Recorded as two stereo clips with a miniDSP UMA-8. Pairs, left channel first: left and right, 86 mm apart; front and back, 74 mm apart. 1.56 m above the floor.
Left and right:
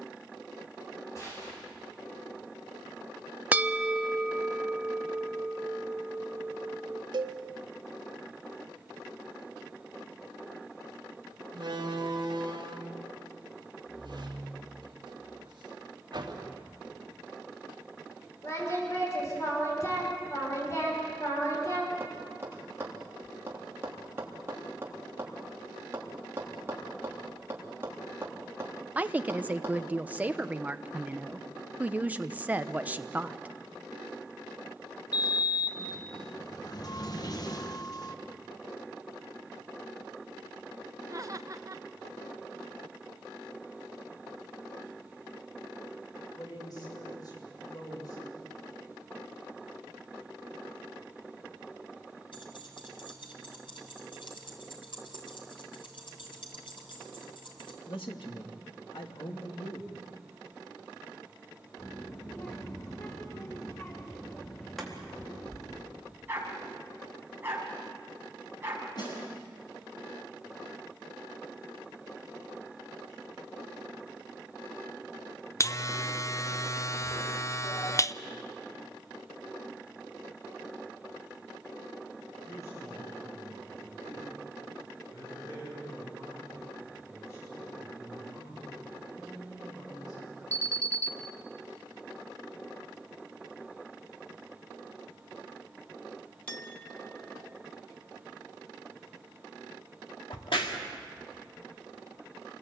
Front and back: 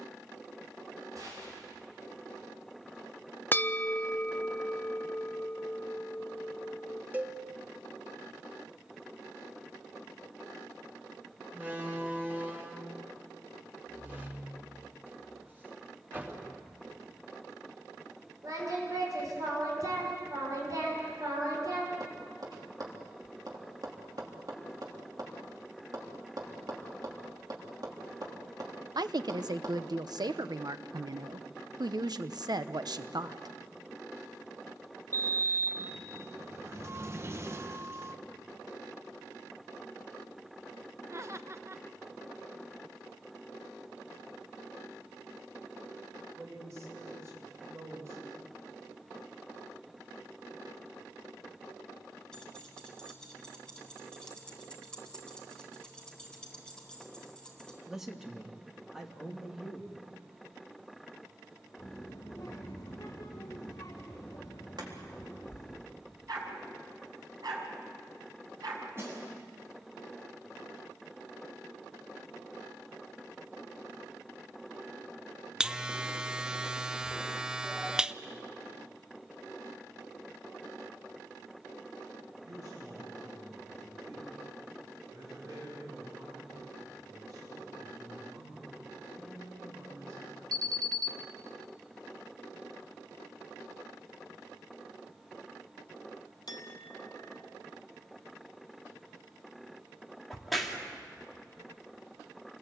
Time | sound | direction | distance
1.1 | a gunshot | 145° left | 10 m
3.5 | a bell | 35° right | 0.6 m
7.1 | a cowbell | 115° right | 1.5 m
11.5 | a door slam | 115° right | 2.5 m
18.4 | singing | 145° left | 6.5 m
22.0 | tapping | 150° right | 3.5 m
28.9 | a woman speaking | 160° right | 0.9 m
35.1 | a sliding door | 130° left | 1.2 m
41.1 | laughter | 135° right | 1.1 m
46.3 | a woman speaking | 130° left | 7.5 m
52.3 | keys jangling | 80° left | 4 m
57.9 | a man speaking | 95° left | 2.5 m
61.8 | a child speaking | 35° left | 2.5 m
64.8 | chopping | straight behind | 4 m
66.3 | a dog barking | 155° right | 5.5 m
69.0 | a snare drum | 125° left | 9 m
75.6 | a buzzer | 110° left | 0.5 m
82.4 | a man speaking | 145° left | 8.5 m
89.1 | a woman speaking | 135° left | 10 m
90.5 | an alarm | 160° left | 0.8 m
96.5 | a clink | 15° left | 2 m
100.3 | a crack | 90° left | 2.5 m